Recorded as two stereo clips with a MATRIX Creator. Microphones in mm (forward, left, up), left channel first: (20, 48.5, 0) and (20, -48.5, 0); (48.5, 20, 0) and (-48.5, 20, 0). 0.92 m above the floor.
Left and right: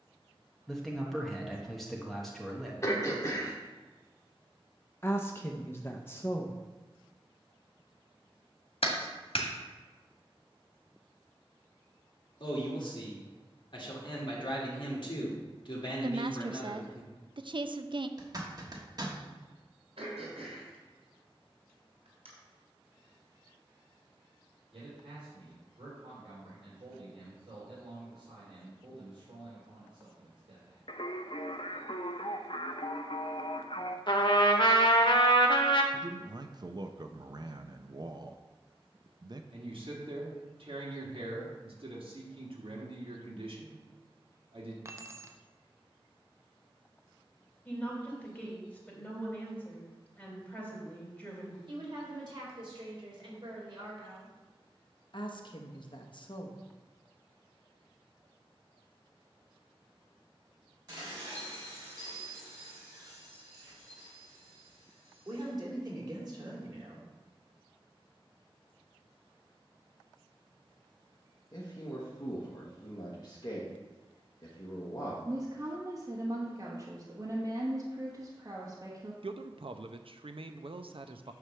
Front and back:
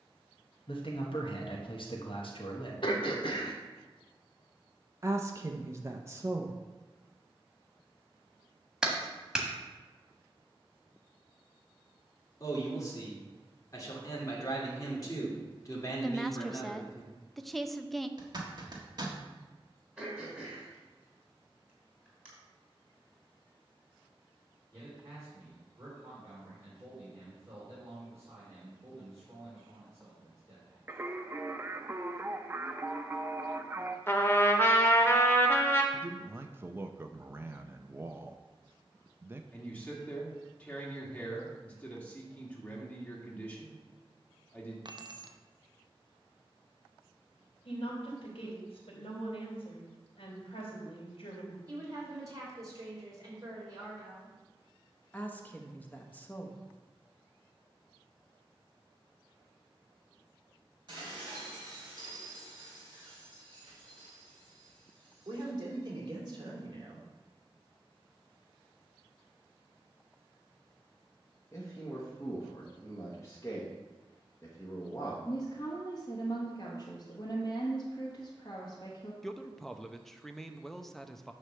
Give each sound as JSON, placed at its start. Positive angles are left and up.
{"t": 0.7, "sound": "a man speaking", "azimuth_deg": 0, "distance_m": 1.2}
{"t": 2.8, "sound": "throat clearing", "azimuth_deg": 30, "distance_m": 1.4}
{"t": 5.0, "sound": "a woman speaking", "azimuth_deg": 140, "distance_m": 0.6}
{"t": 8.8, "sound": "a clap", "azimuth_deg": 95, "distance_m": 1.5}
{"t": 12.4, "sound": "a man speaking", "azimuth_deg": 55, "distance_m": 2.0}
{"t": 16.0, "sound": "a woman speaking", "azimuth_deg": -90, "distance_m": 0.5}
{"t": 18.2, "sound": "a zipper", "azimuth_deg": -135, "distance_m": 1.3}
{"t": 20.0, "sound": "throat clearing", "azimuth_deg": -105, "distance_m": 3.5}
{"t": 24.7, "sound": "a man speaking", "azimuth_deg": -120, "distance_m": 3.0}
{"t": 30.9, "sound": "singing", "azimuth_deg": 110, "distance_m": 0.5}
{"t": 34.1, "sound": "a trumpet", "azimuth_deg": 65, "distance_m": 0.9}
{"t": 35.9, "sound": "a man speaking", "azimuth_deg": -120, "distance_m": 0.5}
{"t": 39.5, "sound": "a man speaking", "azimuth_deg": -75, "distance_m": 1.8}
{"t": 44.9, "sound": "keys jangling", "azimuth_deg": -145, "distance_m": 0.6}
{"t": 47.6, "sound": "a woman speaking", "azimuth_deg": 15, "distance_m": 3.0}
{"t": 51.7, "sound": "a woman speaking", "azimuth_deg": -130, "distance_m": 3.5}
{"t": 55.1, "sound": "a woman speaking", "azimuth_deg": 70, "distance_m": 1.1}
{"t": 60.9, "sound": "dishes clattering", "azimuth_deg": -135, "distance_m": 3.5}
{"t": 65.2, "sound": "a man speaking", "azimuth_deg": -135, "distance_m": 2.5}
{"t": 71.5, "sound": "a man speaking", "azimuth_deg": 55, "distance_m": 1.3}
{"t": 75.2, "sound": "a woman speaking", "azimuth_deg": -40, "distance_m": 1.3}
{"t": 79.2, "sound": "a man speaking", "azimuth_deg": -85, "distance_m": 0.6}